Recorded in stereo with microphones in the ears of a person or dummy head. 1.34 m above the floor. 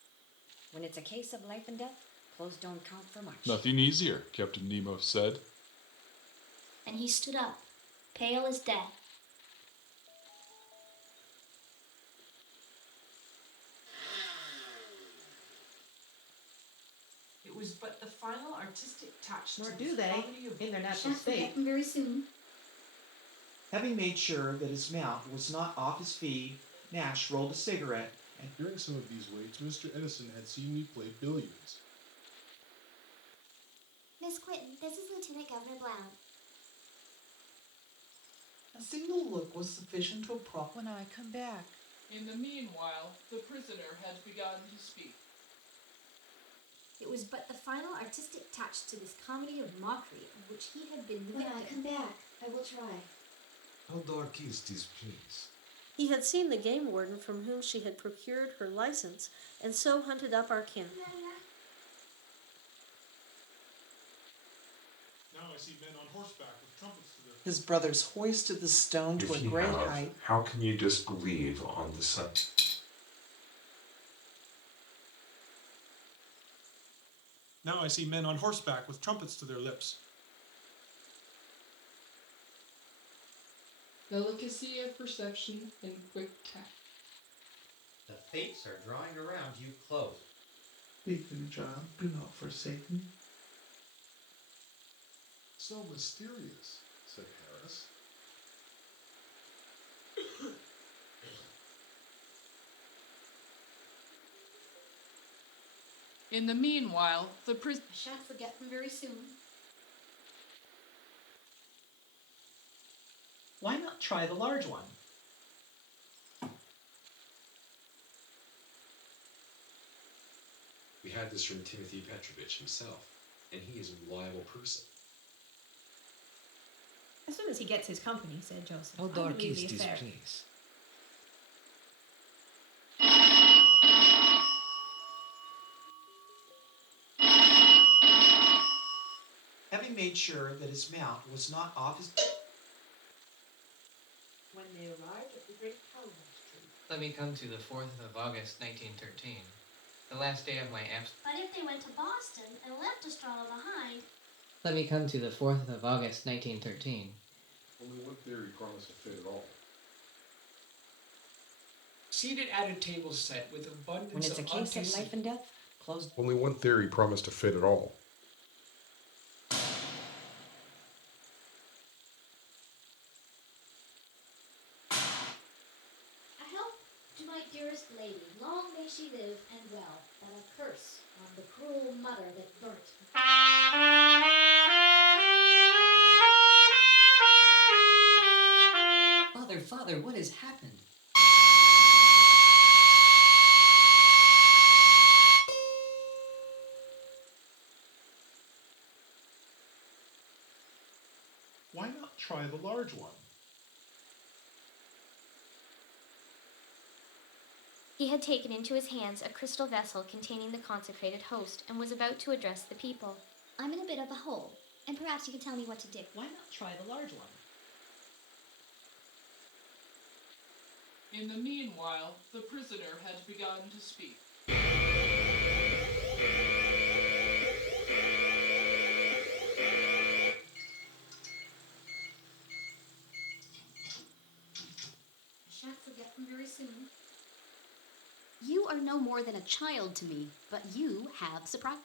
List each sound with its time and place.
0.7 s a woman speaking: 10° left (ahead or behind), 1.3 m
3.5 s a man speaking: 25° left (ahead or behind), 0.6 m
6.9 s a woman speaking: 40° right (ahead or behind), 1.4 m
13.9 s a blender: 20° right (ahead or behind), 3.5 m
17.4 s a woman speaking: 10° right (ahead or behind), 5 m
19.6 s a man speaking: 50° left (ahead or behind), 0.8 m
20.9 s a woman speaking: 80° left, 1.6 m
23.7 s a man speaking: 15° right (ahead or behind), 1.1 m
28.6 s a man speaking: 75° right (ahead or behind), 0.8 m
34.2 s a woman speaking: 90° right, 1.0 m
38.7 s a woman speaking: 5° right (ahead or behind), 3 m
40.7 s a woman speaking: 5° right (ahead or behind), 0.6 m
42.1 s a woman speaking: 30° left (ahead or behind), 5.5 m
47.0 s a woman speaking: 70° right (ahead or behind), 1.0 m
51.3 s a woman speaking: 40° left (ahead or behind), 2.5 m
53.9 s a man speaking: 70° left (ahead or behind), 2 m
56.0 s a woman speaking: 65° right (ahead or behind), 0.6 m
60.9 s a child speaking: 65° right (ahead or behind), 1.1 m
65.3 s a man speaking: 40° left (ahead or behind), 2 m
67.5 s a woman speaking: 10° right (ahead or behind), 1.2 m
69.2 s a man speaking: 40° left (ahead or behind), 5.5 m
72.3 s a dropped coin: 65° left (ahead or behind), 2.5 m
77.6 s a man speaking: 85° right, 0.9 m
84.1 s a woman speaking: 30° left (ahead or behind), 2 m
88.1 s a man speaking: 75° left (ahead or behind), 2.5 m
91.0 s a man speaking: 20° left (ahead or behind), 4 m
95.6 s a man speaking: 25° left (ahead or behind), 1.6 m
100.2 s a cough: 60° left (ahead or behind), 2.5 m
106.3 s a woman speaking: 70° left (ahead or behind), 0.6 m
107.9 s a woman speaking: 10° left (ahead or behind), 5 m
113.6 s a man speaking: 20° left (ahead or behind), 2 m
116.4 s a thud: 5° right (ahead or behind), 2.5 m
121.0 s a man speaking: 45° left (ahead or behind), 2.5 m
127.3 s a woman speaking: 70° right (ahead or behind), 1.1 m
129.0 s a man speaking: 35° right (ahead or behind), 0.6 m
133.0 s a phone ringing: 15° right (ahead or behind), 1.2 m
139.7 s a man speaking: 45° left (ahead or behind), 3 m
142.2 s a cowbell: 15° right (ahead or behind), 4 m
144.5 s a woman speaking: 45° left (ahead or behind), 3.5 m
146.9 s a man speaking: 5° right (ahead or behind), 2.5 m
151.2 s a woman speaking: 75° left (ahead or behind), 5 m
154.6 s a man speaking: 25° right (ahead or behind), 0.7 m
157.8 s a man speaking: 30° left (ahead or behind), 1.7 m
162.1 s a man speaking: 30° right (ahead or behind), 2.5 m
164.1 s a woman speaking: 5° right (ahead or behind), 1.5 m
166.2 s a man speaking: 45° left (ahead or behind), 0.5 m
169.5 s a pop: 15° left (ahead or behind), 1.2 m
176.4 s a woman speaking: 40° left (ahead or behind), 3 m
183.1 s a trumpet: 10° right (ahead or behind), 3 m
189.3 s a man speaking: 20° right (ahead or behind), 2 m
191.2 s a drill: 25° left (ahead or behind), 5 m
195.5 s a guitar: 50° left (ahead or behind), 1.4 m
201.7 s a man speaking: 15° left (ahead or behind), 1.7 m
208.0 s a woman speaking: 65° left (ahead or behind), 0.6 m
213.6 s a woman speaking: 25° right (ahead or behind), 1.2 m
216.1 s a man speaking: 45° left (ahead or behind), 1.2 m
221.1 s a woman speaking: 25° left (ahead or behind), 5 m
224.5 s an alarm: 35° left (ahead or behind), 3.5 m
230.4 s a microwave: 65° left (ahead or behind), 5 m
235.5 s a woman speaking: 80° left, 3.5 m
238.4 s a woman speaking: 80° left, 0.7 m